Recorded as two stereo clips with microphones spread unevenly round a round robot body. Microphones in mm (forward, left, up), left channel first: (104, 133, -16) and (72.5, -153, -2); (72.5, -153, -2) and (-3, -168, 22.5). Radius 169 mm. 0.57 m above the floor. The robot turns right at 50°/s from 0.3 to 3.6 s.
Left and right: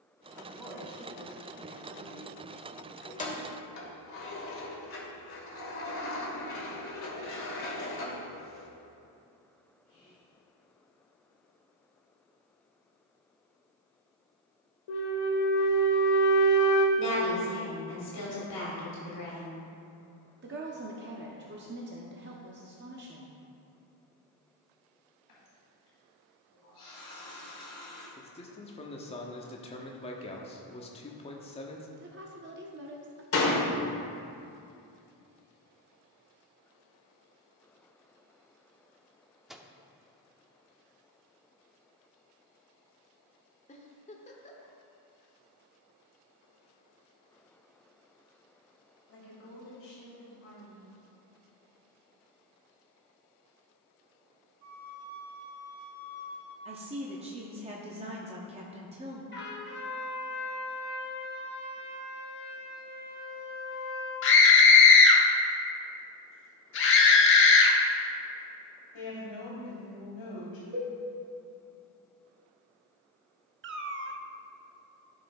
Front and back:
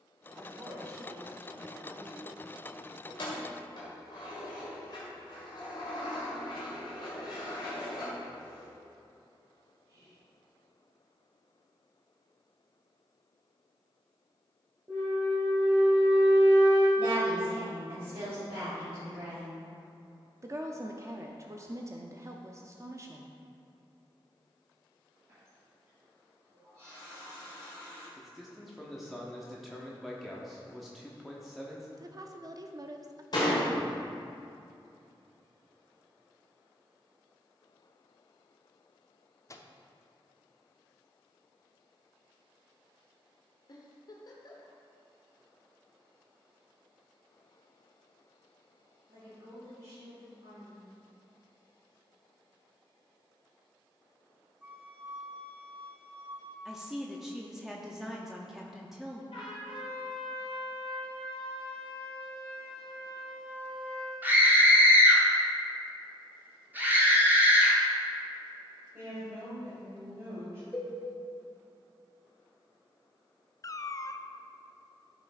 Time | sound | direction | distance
0.4 | a woman speaking | 175° left | 1.2 m
3.0 | keys jangling | 10° left | 1.6 m
9.9 | whispering | 170° left | 3 m
14.9 | a flute | 100° left | 0.8 m
17.0 | a woman speaking | 130° left | 2.5 m
20.4 | a woman speaking | 110° right | 0.6 m
25.3 | a running tap | 135° left | 2.5 m
28.2 | a man speaking | 50° left | 0.7 m
32.0 | a woman speaking | 125° right | 0.7 m
33.3 | a door slam | 40° left | 1.5 m
39.5 | a microwave | 5° right | 0.6 m
43.7 | a giggle | 20° left | 1.0 m
49.1 | a woman speaking | 140° left | 2.5 m
54.6 | a flute | 100° right | 1.9 m
56.6 | a woman speaking | 45° right | 0.8 m
59.3 | a trumpet | 30° left | 3 m
64.2 | a scream | 105° left | 0.9 m
68.9 | a woman speaking | 120° left | 2.5 m
70.7 | a cowbell | 55° right | 2.5 m
73.6 | a cat meowing | 50° right | 0.5 m